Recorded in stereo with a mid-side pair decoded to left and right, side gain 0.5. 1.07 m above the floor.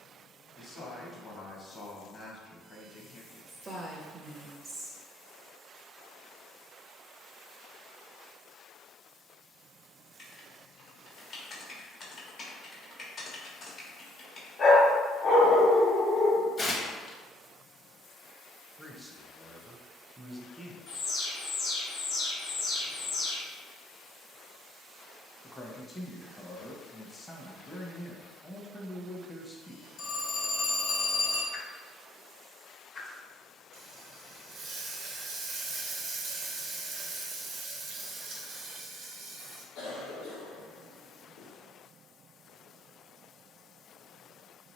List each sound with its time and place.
0.6 s a man speaking: 35° left, 1.3 m
3.5 s a woman speaking: 35° right, 0.6 m
10.2 s writing: 45° left, 1.0 m
14.6 s a dog barking: 40° left, 1.4 m
16.6 s tearing paper: 25° left, 1.0 m
18.8 s a man speaking: 5° right, 0.7 m
20.9 s an alarm: 60° left, 1.0 m
25.4 s a man speaking: 10° left, 0.8 m
30.0 s a phone ringing: 40° left, 1.2 m
31.5 s a whoosh: 35° left, 0.9 m
33.7 s frying: 65° right, 0.7 m
39.8 s a cough: 70° left, 0.8 m